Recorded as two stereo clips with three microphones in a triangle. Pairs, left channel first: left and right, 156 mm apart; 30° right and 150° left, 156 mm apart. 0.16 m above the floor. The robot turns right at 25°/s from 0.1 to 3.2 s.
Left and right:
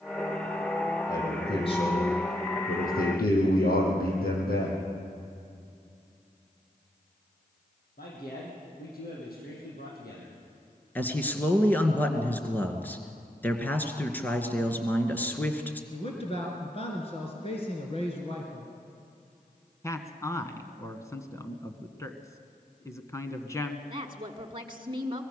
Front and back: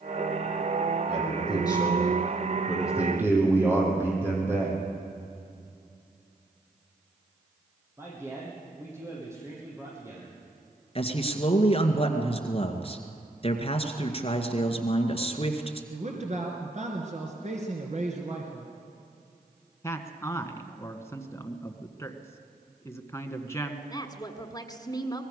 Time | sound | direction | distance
1.1 | a man speaking | 20° left | 5.5 m
8.0 | a man speaking | 75° left | 6 m
10.9 | a man speaking | 15° left | 2 m
15.9 | a man speaking | 130° left | 2.5 m
19.8 | a man speaking | 30° left | 1.6 m
23.9 | a woman speaking | 75° right | 1.4 m